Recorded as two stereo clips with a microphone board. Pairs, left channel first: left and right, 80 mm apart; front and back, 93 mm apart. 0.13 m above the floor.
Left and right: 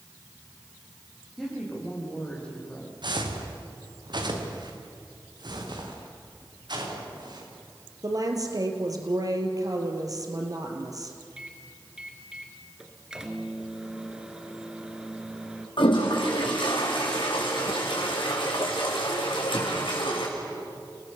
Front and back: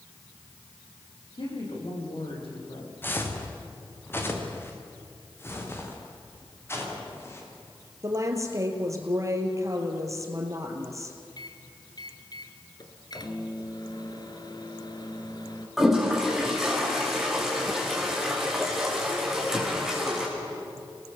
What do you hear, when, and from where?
1.4 s a woman speaking: 5° left, 7.5 m; by 2.9 s 20° left, 6.5 m
3.0 s footsteps: 70° right, 3.5 m; by 7.5 s 65° right, 6.5 m
8.0 s a woman speaking: 125° right, 3 m
11.4 s a microwave: 10° right, 2.0 m
15.8 s a toilet flushing: 95° left, 4.5 m